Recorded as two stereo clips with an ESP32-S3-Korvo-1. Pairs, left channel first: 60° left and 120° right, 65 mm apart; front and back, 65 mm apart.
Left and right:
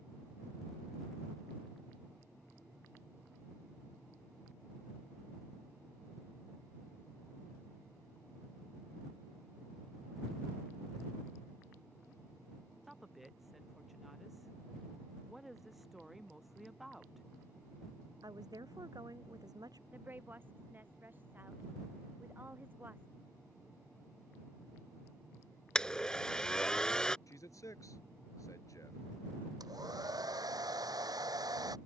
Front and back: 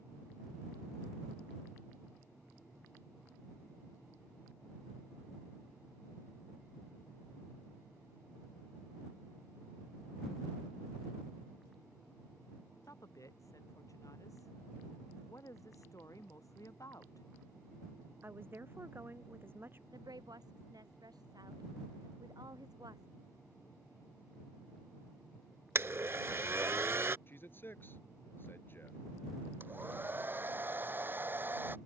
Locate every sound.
12.9 s a woman speaking: 30° right
18.2 s a woman speaking: 125° right
19.9 s a woman speaking: straight behind
25.8 s a blender: 140° left
27.3 s a man speaking: 50° left
29.6 s a hair dryer: 120° right